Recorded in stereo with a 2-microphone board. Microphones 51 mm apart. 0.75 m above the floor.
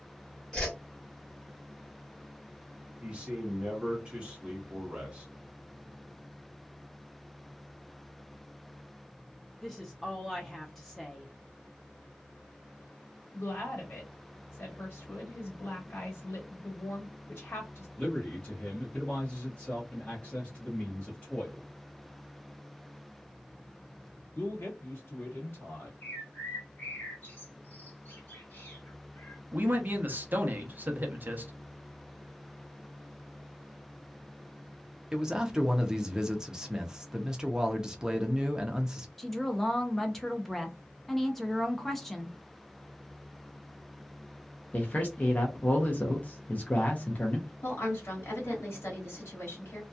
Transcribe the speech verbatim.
He seemed never to sleep or rest. This is all I have to say. Glad of it, said Burstwood, his black eyes lit with the warmth which half just... Liberty to him epitomizes itself in access to the means of toil. You'll get used to it in time. We might be in the Stone Age, said the hypnotist. It was after one of these visits of Smith's that Mister Waller displayed a new and unsuspected... She drew a long mud-turtle breath and answered her own question. They first ate up all his oats, his grass and turnip. Paul Armstrong evidently studied the situation carefully.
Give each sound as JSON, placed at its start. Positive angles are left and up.
{"t": 0.5, "sound": "a whoosh", "side_deg": 20, "distance_m": 1.3}
{"t": 3.0, "sound": "a man speaking", "side_deg": -20, "distance_m": 0.9}
{"t": 9.6, "sound": "a woman speaking", "side_deg": 5, "distance_m": 0.5}
{"t": 13.3, "sound": "a woman speaking", "side_deg": 50, "distance_m": 1.2}
{"t": 18.0, "sound": "a man speaking", "side_deg": 20, "distance_m": 0.9}
{"t": 24.4, "sound": "a man speaking", "side_deg": 50, "distance_m": 1.4}
{"t": 26.0, "sound": "a bird", "side_deg": 40, "distance_m": 1.3}
{"t": 29.5, "sound": "a man speaking", "side_deg": -40, "distance_m": 0.7}
{"t": 35.1, "sound": "a man speaking", "side_deg": -15, "distance_m": 0.5}
{"t": 39.2, "sound": "a woman speaking", "side_deg": 5, "distance_m": 0.5}
{"t": 44.7, "sound": "a man speaking", "side_deg": 30, "distance_m": 0.6}
{"t": 47.6, "sound": "a woman speaking", "side_deg": 60, "distance_m": 1.6}